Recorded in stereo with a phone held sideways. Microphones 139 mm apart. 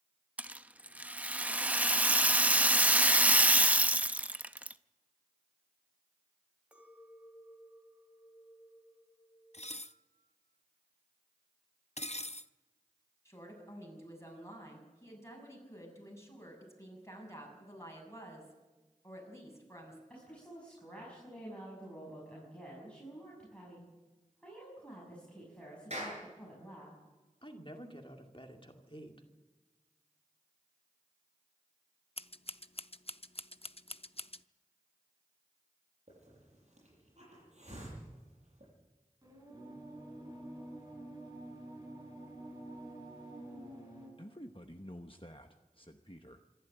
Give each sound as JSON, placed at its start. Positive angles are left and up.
{"t": 0.4, "sound": "a rattle", "side_deg": -10, "distance_m": 0.6}
{"t": 6.7, "sound": "a clink", "side_deg": -10, "distance_m": 3.0}
{"t": 9.5, "sound": "dishes clattering", "side_deg": 55, "distance_m": 0.6}
{"t": 13.2, "sound": "a woman speaking", "side_deg": 20, "distance_m": 7.0}
{"t": 20.1, "sound": "a woman speaking", "side_deg": 10, "distance_m": 6.0}
{"t": 25.9, "sound": "a clap", "side_deg": -50, "distance_m": 10.0}
{"t": 27.4, "sound": "a woman speaking", "side_deg": 40, "distance_m": 2.5}
{"t": 32.2, "sound": "scissors", "side_deg": 45, "distance_m": 0.5}
{"t": 36.1, "sound": "a hiss", "side_deg": -55, "distance_m": 9.5}
{"t": 39.2, "sound": "singing", "side_deg": -30, "distance_m": 10.0}
{"t": 44.2, "sound": "a man speaking", "side_deg": 40, "distance_m": 0.9}